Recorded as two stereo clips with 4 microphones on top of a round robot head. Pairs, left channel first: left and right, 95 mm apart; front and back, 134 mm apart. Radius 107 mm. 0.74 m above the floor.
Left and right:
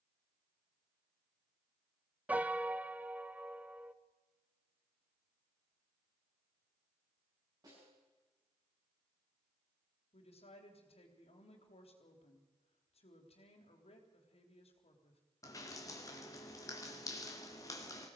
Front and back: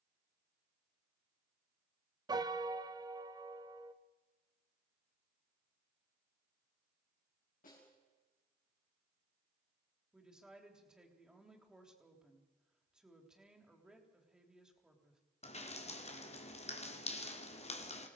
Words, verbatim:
We decided to take the only course open, to obtain a writ of habeas corpus.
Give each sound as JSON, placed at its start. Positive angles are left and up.
{"t": 2.3, "sound": "a piano", "azimuth_deg": -155, "distance_m": 1.1}
{"t": 7.6, "sound": "a snare drum", "azimuth_deg": -30, "distance_m": 7.5}
{"t": 10.1, "sound": "a woman speaking", "azimuth_deg": 95, "distance_m": 3.5}
{"t": 15.4, "sound": "dripping", "azimuth_deg": 35, "distance_m": 2.5}